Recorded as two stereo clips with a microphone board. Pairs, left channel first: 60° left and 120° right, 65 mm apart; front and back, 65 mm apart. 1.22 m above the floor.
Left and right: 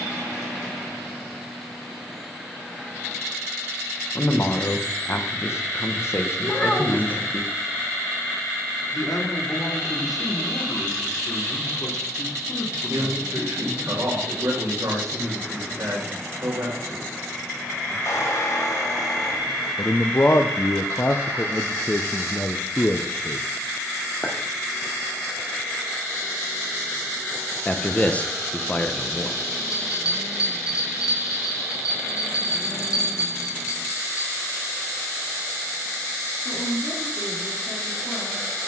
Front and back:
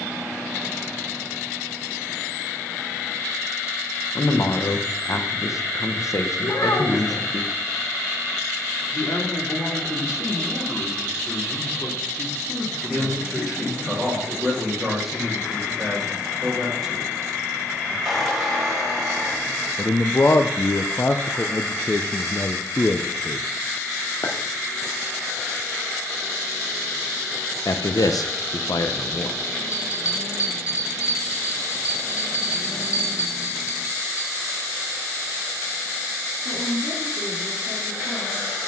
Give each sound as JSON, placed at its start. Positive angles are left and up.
{"t": 4.2, "sound": "a man speaking", "azimuth_deg": 20, "distance_m": 1.3}
{"t": 6.4, "sound": "a child speaking", "azimuth_deg": -5, "distance_m": 2.5}
{"t": 8.9, "sound": "a man speaking", "azimuth_deg": 40, "distance_m": 2.5}
{"t": 12.9, "sound": "a man speaking", "azimuth_deg": -95, "distance_m": 2.5}
{"t": 18.1, "sound": "a squeak", "azimuth_deg": 85, "distance_m": 4.0}
{"t": 19.8, "sound": "a man speaking", "azimuth_deg": 30, "distance_m": 0.6}
{"t": 24.2, "sound": "a clink", "azimuth_deg": 0, "distance_m": 1.6}
{"t": 27.6, "sound": "a man speaking", "azimuth_deg": -5, "distance_m": 0.7}
{"t": 29.7, "sound": "a bell", "azimuth_deg": 35, "distance_m": 2.0}
{"t": 36.5, "sound": "a woman speaking", "azimuth_deg": 30, "distance_m": 3.5}